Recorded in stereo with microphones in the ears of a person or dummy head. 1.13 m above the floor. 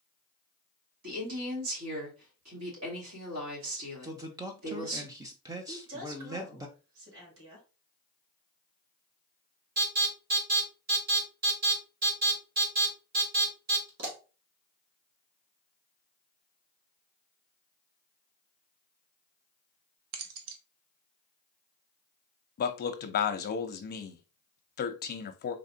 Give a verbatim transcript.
The Indians here can beat anything alive stealing. So the doctor and his pets were grow, led by... said Anthea. Buck looked about as old as me, thirteen or fourteen.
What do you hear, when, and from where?
1.0 s a woman speaking: 70° right (ahead or behind), 2 m
4.0 s a man speaking: 15° right (ahead or behind), 0.6 m
5.7 s a woman speaking: 70° right (ahead or behind), 2.5 m
9.8 s an alarm: 45° right (ahead or behind), 2 m
14.0 s a pop: 75° right (ahead or behind), 1.9 m
20.1 s keys jangling: 70° right (ahead or behind), 0.6 m
22.6 s a man speaking: 50° left (ahead or behind), 0.5 m